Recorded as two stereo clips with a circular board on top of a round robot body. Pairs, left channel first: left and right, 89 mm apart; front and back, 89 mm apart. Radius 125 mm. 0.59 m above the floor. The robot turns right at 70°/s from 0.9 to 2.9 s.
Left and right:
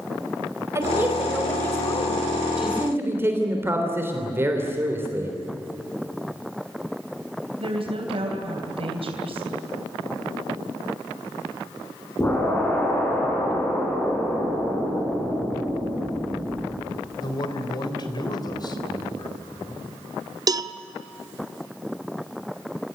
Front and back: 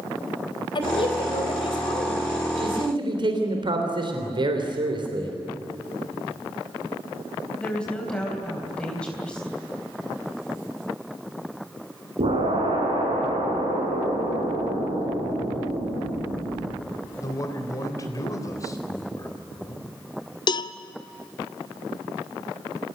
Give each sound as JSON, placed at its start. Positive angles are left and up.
{"t": 0.8, "sound": "a woman speaking", "azimuth_deg": -30, "distance_m": 4.0}
{"t": 2.6, "sound": "a man speaking", "azimuth_deg": -175, "distance_m": 3.5}
{"t": 7.6, "sound": "a woman speaking", "azimuth_deg": -80, "distance_m": 3.5}
{"t": 12.2, "sound": "an explosion", "azimuth_deg": 160, "distance_m": 8.0}
{"t": 17.2, "sound": "a man speaking", "azimuth_deg": 50, "distance_m": 3.5}
{"t": 20.5, "sound": "a cowbell", "azimuth_deg": -40, "distance_m": 0.7}